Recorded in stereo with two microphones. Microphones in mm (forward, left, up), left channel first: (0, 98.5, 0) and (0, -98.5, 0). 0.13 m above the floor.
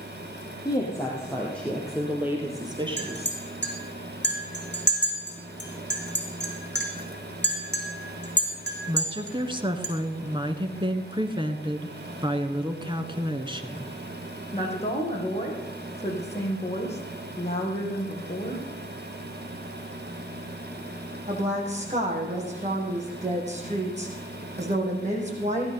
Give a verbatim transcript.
He ain't satisfied T X and delayed his suspicions. Much of their suffering might have been prevented by a little calculation. Not at all, my boy, said the same voice, louder than before. A black sky rested on these dead streets, as though an immense white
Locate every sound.
0.7 s a woman speaking: 20° left (ahead or behind), 4 m; by 3.3 s 35° right (ahead or behind), 3 m
3.0 s a clink: 60° left (ahead or behind), 4 m
8.9 s a woman speaking: 25° right (ahead or behind), 1.6 m
14.5 s a woman speaking: 35° left (ahead or behind), 6 m
21.3 s a woman speaking: 35° right (ahead or behind), 6 m